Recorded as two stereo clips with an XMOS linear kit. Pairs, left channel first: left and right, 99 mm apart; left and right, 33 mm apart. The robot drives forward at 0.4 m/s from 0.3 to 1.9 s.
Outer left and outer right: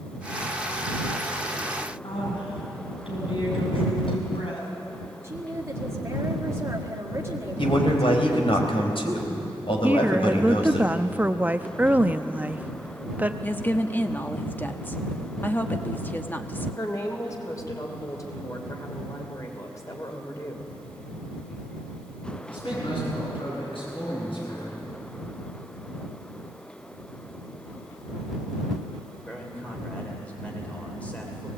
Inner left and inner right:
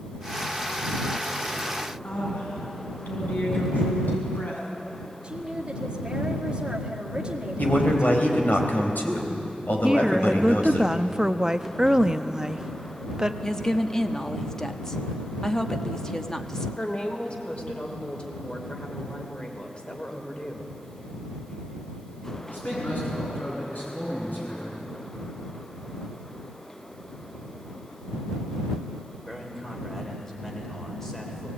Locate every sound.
2.0 s a woman speaking: 75° left (ahead or behind), 6 m
5.2 s a woman speaking: 30° right (ahead or behind), 1.7 m
7.6 s a man speaking: 80° left, 3 m
9.8 s a woman speaking: 20° right (ahead or behind), 0.7 m
13.4 s a woman speaking: 20° left (ahead or behind), 1.1 m
16.8 s a woman speaking: 35° left (ahead or behind), 3 m
22.5 s a man speaking: 70° left (ahead or behind), 10 m
29.3 s a man speaking: 15° left (ahead or behind), 3.5 m